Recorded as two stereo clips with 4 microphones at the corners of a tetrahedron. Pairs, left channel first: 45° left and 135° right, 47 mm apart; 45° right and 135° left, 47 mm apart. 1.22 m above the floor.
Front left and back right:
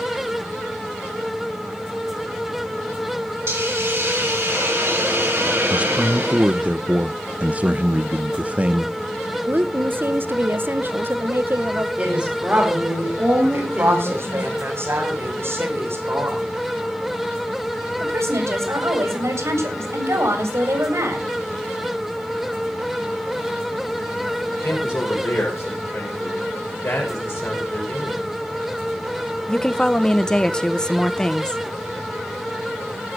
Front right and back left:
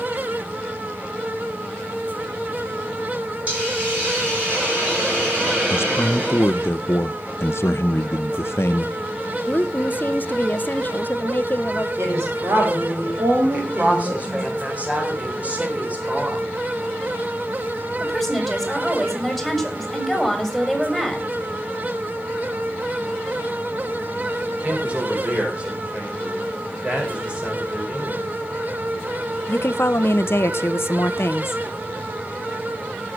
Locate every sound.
3.5 s a hiss: 165° right, 8 m
5.7 s a man speaking: 75° right, 0.7 m
9.5 s a woman speaking: 95° right, 0.8 m
12.0 s a woman speaking: 170° left, 5 m
13.4 s a woman speaking: 165° right, 4 m
18.0 s a woman speaking: 135° right, 4.5 m
24.6 s a man speaking: 70° left, 6 m
29.5 s a woman speaking: 30° right, 0.9 m